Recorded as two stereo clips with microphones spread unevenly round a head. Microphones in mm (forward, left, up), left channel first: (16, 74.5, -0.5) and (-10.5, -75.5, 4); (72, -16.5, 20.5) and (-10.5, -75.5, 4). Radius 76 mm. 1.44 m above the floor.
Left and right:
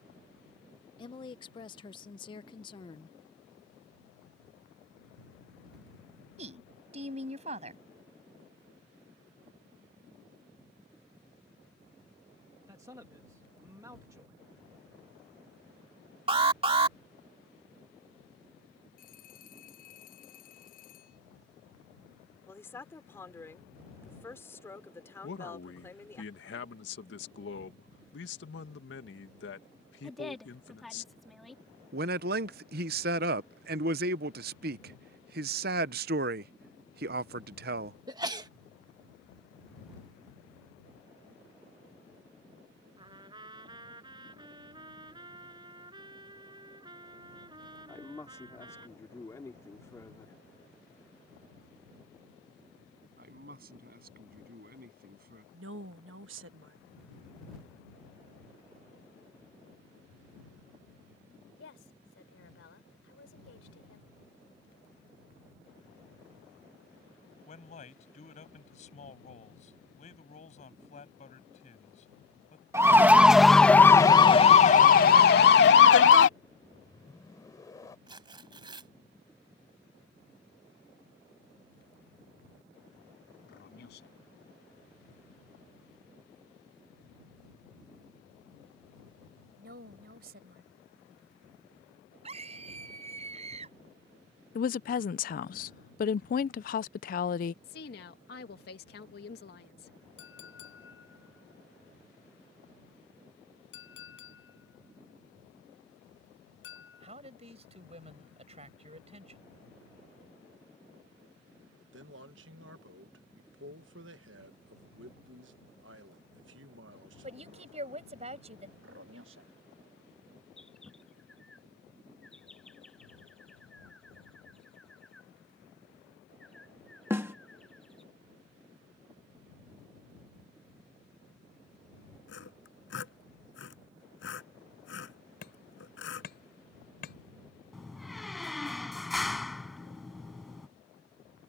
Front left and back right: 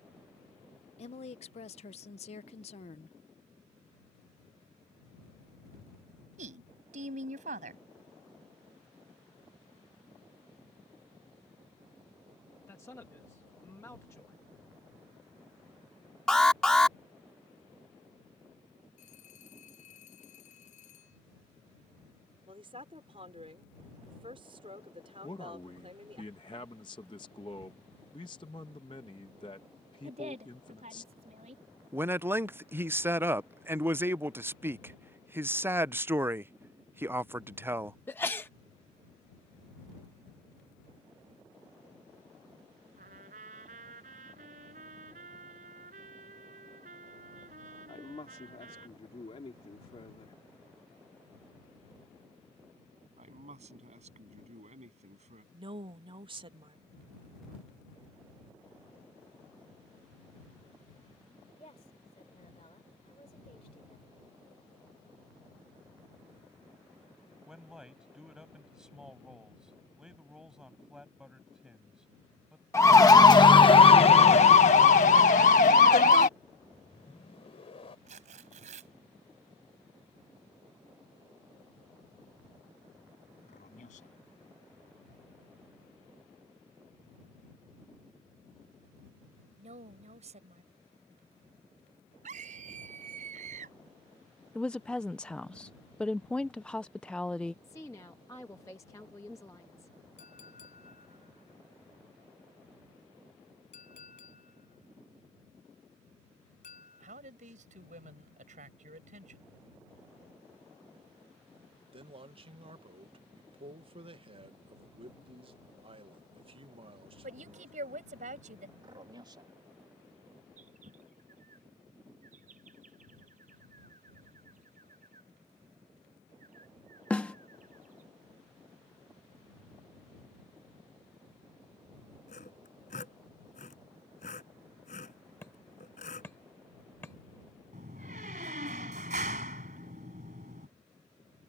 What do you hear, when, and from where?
1.0 s a woman speaking: 20° left
6.4 s a woman speaking: 150° right
12.6 s a man speaking: 30° right
16.3 s an alarm: 45° right
19.0 s a phone ringing: 45° left
22.5 s a woman speaking: 155° left
25.2 s a man speaking: 100° left
30.0 s a woman speaking: 170° left
31.9 s a man speaking: 70° right
38.1 s a sneeze: 35° right
43.0 s a trumpet: 165° right
47.9 s a man speaking: 5° left
53.2 s a man speaking: 135° right
55.5 s a woman speaking: 105° right
61.6 s a woman speaking: 90° left
67.5 s a man speaking: 130° left
72.7 s a siren: 25° right; by 76.3 s 75° left
76.4 s a whoosh: 10° left
78.1 s tearing paper: 160° right
83.4 s a man speaking: 55° left
89.6 s a woman speaking: 130° right
92.2 s a scream: 155° right
94.5 s a woman speaking: 120° left
97.6 s a woman speaking: 110° left
100.2 s a clink: 70° left
107.0 s a man speaking: 155° right
111.9 s a man speaking: 115° right
117.2 s a woman speaking: 155° right
118.8 s a man speaking: 95° right
120.6 s a bird: 165° left
127.1 s a snare drum: 30° right
132.3 s sawing: 70° left
135.4 s hammering: 115° left
137.7 s a door slam: 170° left